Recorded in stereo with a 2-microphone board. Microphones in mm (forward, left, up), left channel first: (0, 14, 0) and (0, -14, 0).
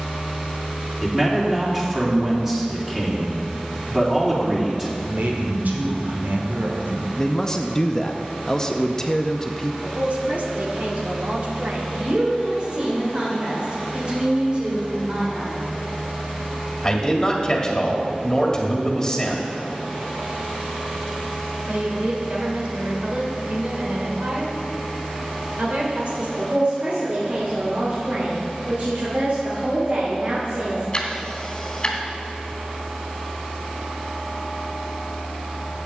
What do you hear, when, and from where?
1.0 s a man speaking: 15° right (ahead or behind), 2.5 m
5.0 s a man speaking: 75° right (ahead or behind), 2.0 m
7.2 s a man speaking: 15° left (ahead or behind), 0.6 m
9.8 s a man speaking: 50° right (ahead or behind), 1.6 m
11.9 s a woman speaking: 35° right (ahead or behind), 3 m
16.8 s a man speaking: 15° left (ahead or behind), 1.7 m
21.7 s a woman speaking: 40° right (ahead or behind), 2.5 m
26.4 s a man speaking: 70° right (ahead or behind), 2.5 m
30.9 s ticking: 30° left (ahead or behind), 1.4 m